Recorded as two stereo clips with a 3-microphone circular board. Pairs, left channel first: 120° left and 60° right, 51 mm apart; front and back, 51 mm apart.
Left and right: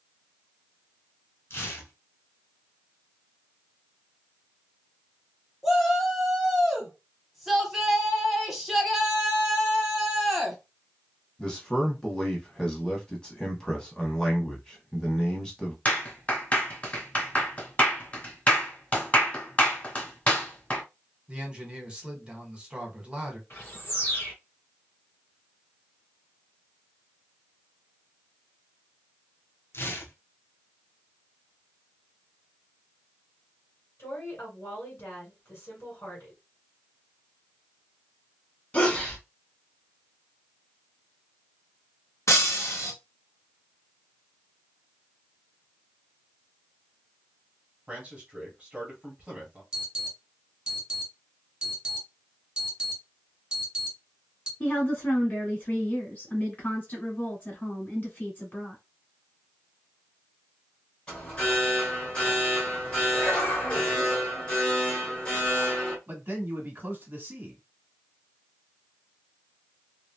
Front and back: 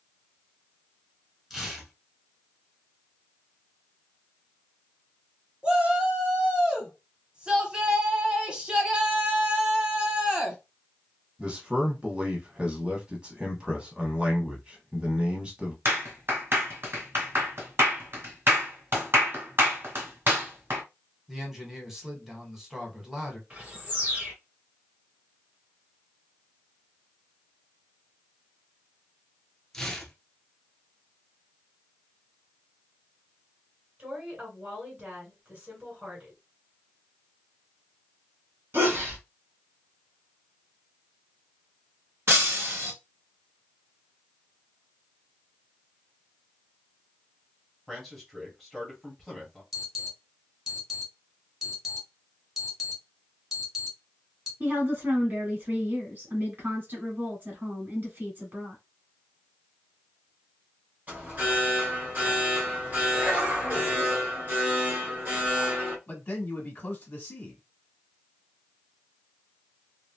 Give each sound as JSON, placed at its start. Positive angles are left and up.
{"t": 1.5, "sound": "tearing paper", "azimuth_deg": 95, "distance_m": 1.3}
{"t": 5.6, "sound": "a shout", "azimuth_deg": -140, "distance_m": 1.0}
{"t": 11.4, "sound": "a man speaking", "azimuth_deg": 160, "distance_m": 1.0}
{"t": 15.8, "sound": "a clap", "azimuth_deg": 170, "distance_m": 1.8}
{"t": 21.3, "sound": "a man speaking", "azimuth_deg": -105, "distance_m": 1.1}
{"t": 23.5, "sound": "a bird", "azimuth_deg": 135, "distance_m": 1.8}
{"t": 29.7, "sound": "tearing paper", "azimuth_deg": 80, "distance_m": 0.8}
{"t": 34.0, "sound": "a woman speaking", "azimuth_deg": 120, "distance_m": 1.9}
{"t": 38.7, "sound": "a sneeze", "azimuth_deg": 170, "distance_m": 1.4}
{"t": 42.3, "sound": "breaking glass", "azimuth_deg": 140, "distance_m": 1.1}
{"t": 47.9, "sound": "a man speaking", "azimuth_deg": -80, "distance_m": 1.7}
{"t": 49.7, "sound": "an alarm", "azimuth_deg": -105, "distance_m": 1.5}
{"t": 54.6, "sound": "a woman speaking", "azimuth_deg": 150, "distance_m": 1.8}
{"t": 61.1, "sound": "an alarm", "azimuth_deg": 170, "distance_m": 2.0}
{"t": 66.1, "sound": "a man speaking", "azimuth_deg": -35, "distance_m": 1.4}